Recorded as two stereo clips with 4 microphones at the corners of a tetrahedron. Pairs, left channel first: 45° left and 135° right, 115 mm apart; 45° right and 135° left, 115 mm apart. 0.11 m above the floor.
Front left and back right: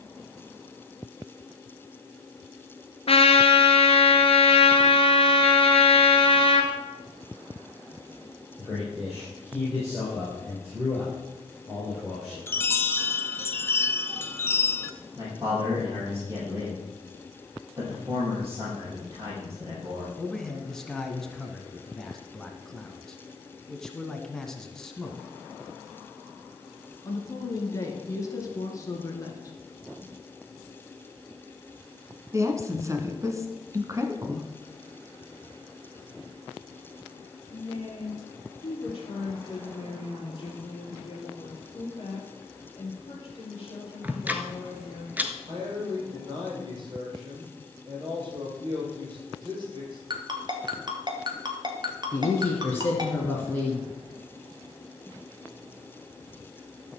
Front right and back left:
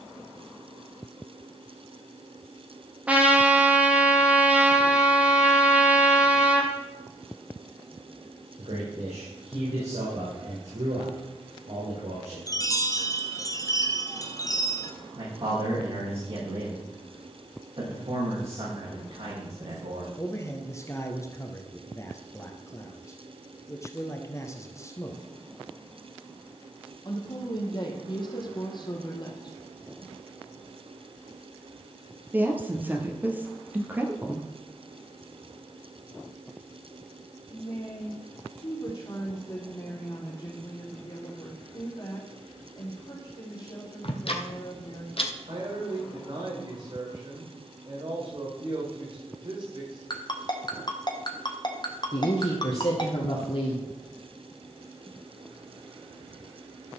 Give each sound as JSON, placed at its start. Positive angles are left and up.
{"t": 3.1, "sound": "a trumpet", "azimuth_deg": 60, "distance_m": 1.4}
{"t": 8.6, "sound": "a man speaking", "azimuth_deg": 140, "distance_m": 5.0}
{"t": 12.5, "sound": "a chime", "azimuth_deg": -10, "distance_m": 0.8}
{"t": 15.2, "sound": "a man speaking", "azimuth_deg": 165, "distance_m": 4.5}
{"t": 20.2, "sound": "a man speaking", "azimuth_deg": -35, "distance_m": 1.2}
{"t": 27.1, "sound": "a woman speaking", "azimuth_deg": -10, "distance_m": 2.0}
{"t": 32.3, "sound": "a woman speaking", "azimuth_deg": -165, "distance_m": 1.4}
{"t": 37.5, "sound": "a woman speaking", "azimuth_deg": -5, "distance_m": 3.0}
{"t": 44.0, "sound": "ticking", "azimuth_deg": -60, "distance_m": 1.1}
{"t": 45.5, "sound": "a man speaking", "azimuth_deg": 180, "distance_m": 4.0}
{"t": 50.1, "sound": "a ringtone", "azimuth_deg": -90, "distance_m": 1.2}
{"t": 52.1, "sound": "a woman speaking", "azimuth_deg": -20, "distance_m": 2.0}